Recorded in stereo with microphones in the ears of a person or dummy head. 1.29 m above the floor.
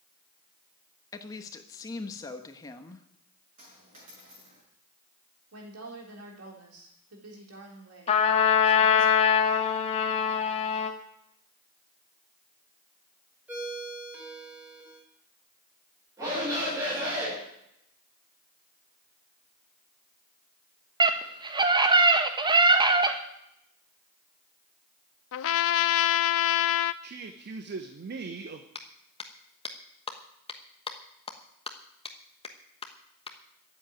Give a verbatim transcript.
At least it seems so to him. When duller than our dullness, the busy darling lay. She accuses me of...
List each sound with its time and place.
1.1 s a woman speaking: 15° left (ahead or behind), 1.4 m
3.6 s a dropped coin: 35° right (ahead or behind), 5.5 m
5.5 s a woman speaking: 75° right (ahead or behind), 3.5 m
8.1 s a trumpet: 35° left (ahead or behind), 1.6 m
13.5 s a ringtone: 15° right (ahead or behind), 4 m
16.2 s a shout: 20° right (ahead or behind), 6 m
21.0 s a scream: 20° right (ahead or behind), 1.4 m
25.3 s a trumpet: 70° left (ahead or behind), 0.6 m
27.0 s a man speaking: 50° right (ahead or behind), 0.9 m
28.8 s a clap: 30° left (ahead or behind), 1.1 m